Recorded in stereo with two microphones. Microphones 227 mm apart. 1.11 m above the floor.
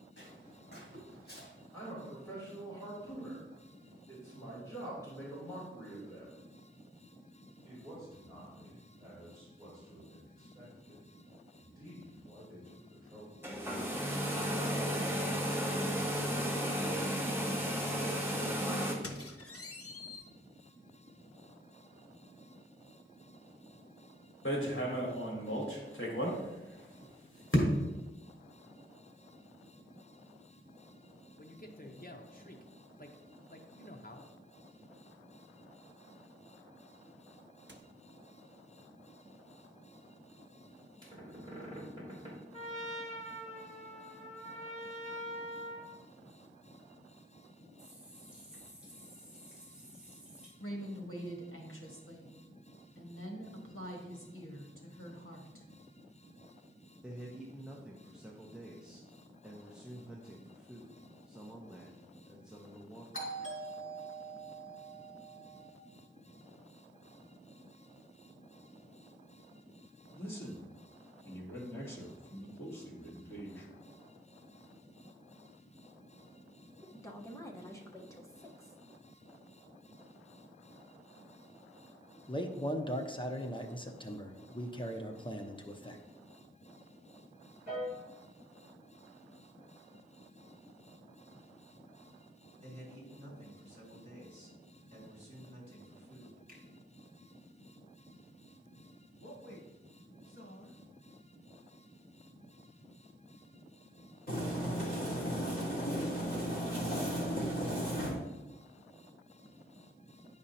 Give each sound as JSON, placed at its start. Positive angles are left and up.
{"t": 0.2, "sound": "footsteps", "side_deg": 55, "distance_m": 2.5}
{"t": 1.7, "sound": "a man speaking", "side_deg": 15, "distance_m": 3.0}
{"t": 7.7, "sound": "a man speaking", "side_deg": -20, "distance_m": 3.5}
{"t": 13.4, "sound": "a hair dryer", "side_deg": -10, "distance_m": 1.3}
{"t": 19.0, "sound": "a squeak", "side_deg": 75, "distance_m": 0.6}
{"t": 24.4, "sound": "hammering", "side_deg": 60, "distance_m": 1.8}
{"t": 31.4, "sound": "a man speaking", "side_deg": 40, "distance_m": 0.6}
{"t": 37.7, "sound": "a squeak", "side_deg": -55, "distance_m": 0.6}
{"t": 41.0, "sound": "a squeak", "side_deg": -20, "distance_m": 3.5}
{"t": 42.5, "sound": "a trumpet", "side_deg": -30, "distance_m": 1.6}
{"t": 47.8, "sound": "a running tap", "side_deg": -5, "distance_m": 2.5}
{"t": 50.6, "sound": "a woman speaking", "side_deg": 65, "distance_m": 1.6}
{"t": 57.0, "sound": "a man speaking", "side_deg": -5, "distance_m": 0.8}
{"t": 63.1, "sound": "a doorbell", "side_deg": 55, "distance_m": 2.5}
{"t": 70.1, "sound": "a man speaking", "side_deg": 10, "distance_m": 2.5}
{"t": 76.8, "sound": "a woman speaking", "side_deg": 15, "distance_m": 0.9}
{"t": 82.3, "sound": "a man speaking", "side_deg": 20, "distance_m": 0.6}
{"t": 87.7, "sound": "a piano", "side_deg": -45, "distance_m": 3.0}
{"t": 92.6, "sound": "a man speaking", "side_deg": -35, "distance_m": 3.5}
{"t": 96.5, "sound": "a finger snap", "side_deg": -40, "distance_m": 1.6}
{"t": 99.2, "sound": "a man speaking", "side_deg": 60, "distance_m": 1.9}
{"t": 104.3, "sound": "boiling", "side_deg": 40, "distance_m": 2.5}